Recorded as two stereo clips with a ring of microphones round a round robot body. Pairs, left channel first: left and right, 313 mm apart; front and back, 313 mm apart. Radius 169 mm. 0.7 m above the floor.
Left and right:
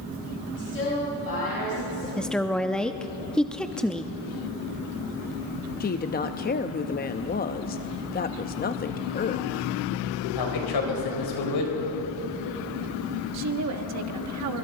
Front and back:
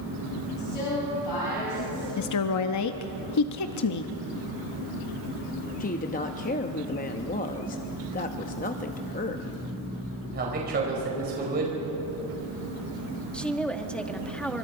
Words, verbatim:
Mister Roylake, he kicked me. She did not care who the man was. That was nothing to her. How big trouble, said Miss Woodward? She knew it had taken a powerful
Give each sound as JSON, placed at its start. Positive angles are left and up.
{"t": 0.6, "sound": "a woman speaking", "azimuth_deg": 40, "distance_m": 6.0}
{"t": 2.2, "sound": "a woman speaking", "azimuth_deg": 5, "distance_m": 0.7}
{"t": 5.8, "sound": "a woman speaking", "azimuth_deg": 50, "distance_m": 0.6}
{"t": 10.3, "sound": "a man speaking", "azimuth_deg": 115, "distance_m": 4.5}
{"t": 13.3, "sound": "a woman speaking", "azimuth_deg": -85, "distance_m": 1.5}